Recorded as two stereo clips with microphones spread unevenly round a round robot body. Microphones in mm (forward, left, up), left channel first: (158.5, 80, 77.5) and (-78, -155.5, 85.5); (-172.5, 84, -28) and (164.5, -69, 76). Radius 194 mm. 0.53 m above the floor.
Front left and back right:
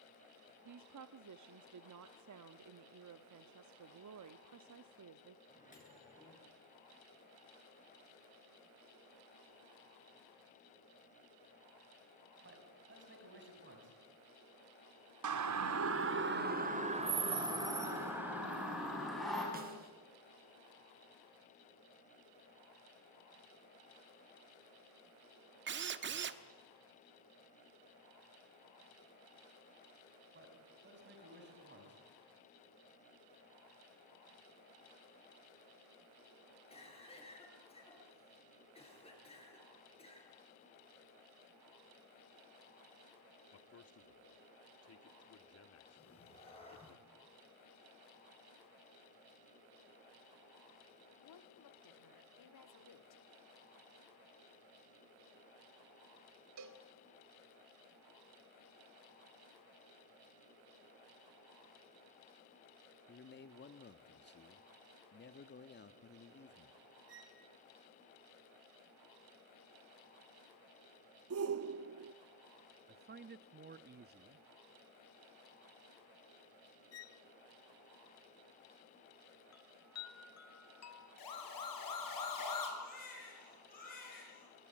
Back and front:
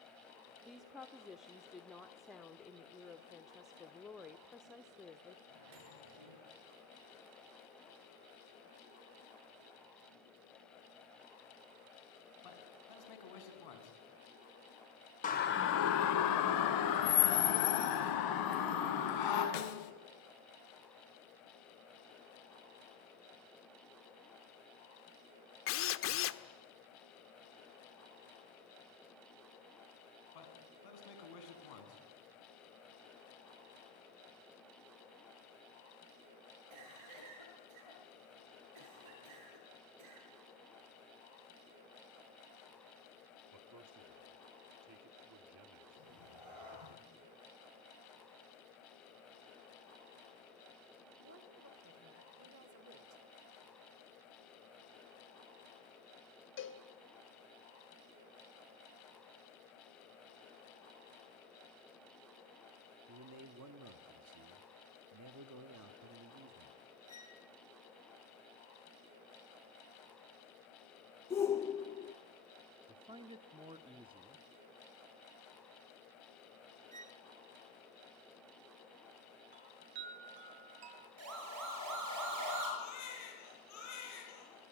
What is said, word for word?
These propositions did not sound in the ear of Francesca Valori precisely as they Let's make a wish at once. Let's make a wish at once. But first of all, take it to a den. What happened? That's a wait. We remained one month, you see, never going out but in the evening. I find it more easy.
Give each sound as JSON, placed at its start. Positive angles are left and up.
{"t": 0.7, "sound": "a woman speaking", "azimuth_deg": -125, "distance_m": 0.9}
{"t": 5.5, "sound": "a microwave", "azimuth_deg": -20, "distance_m": 9.5}
{"t": 12.4, "sound": "a man speaking", "azimuth_deg": 165, "distance_m": 5.5}
{"t": 15.2, "sound": "a siren", "azimuth_deg": -150, "distance_m": 2.0}
{"t": 19.5, "sound": "a snare drum", "azimuth_deg": 160, "distance_m": 2.0}
{"t": 25.7, "sound": "a drill", "azimuth_deg": 175, "distance_m": 1.2}
{"t": 30.3, "sound": "a man speaking", "azimuth_deg": 165, "distance_m": 5.5}
{"t": 36.7, "sound": "a cough", "azimuth_deg": -30, "distance_m": 10.0}
{"t": 43.5, "sound": "a man speaking", "azimuth_deg": 20, "distance_m": 1.3}
{"t": 46.0, "sound": "a cat meowing", "azimuth_deg": -30, "distance_m": 4.5}
{"t": 51.2, "sound": "a woman speaking", "azimuth_deg": 35, "distance_m": 1.6}
{"t": 56.6, "sound": "a cowbell", "azimuth_deg": -160, "distance_m": 2.0}
{"t": 63.1, "sound": "a man speaking", "azimuth_deg": 15, "distance_m": 1.1}
{"t": 67.1, "sound": "a violin", "azimuth_deg": -135, "distance_m": 4.0}
{"t": 71.3, "sound": "a shout", "azimuth_deg": -145, "distance_m": 0.8}
{"t": 72.9, "sound": "a man speaking", "azimuth_deg": -120, "distance_m": 0.6}
{"t": 76.9, "sound": "a violin", "azimuth_deg": 55, "distance_m": 0.6}
{"t": 79.5, "sound": "a chime", "azimuth_deg": 0, "distance_m": 2.0}
{"t": 81.2, "sound": "a siren", "azimuth_deg": 30, "distance_m": 6.0}
{"t": 82.8, "sound": "a baby crying", "azimuth_deg": 110, "distance_m": 8.0}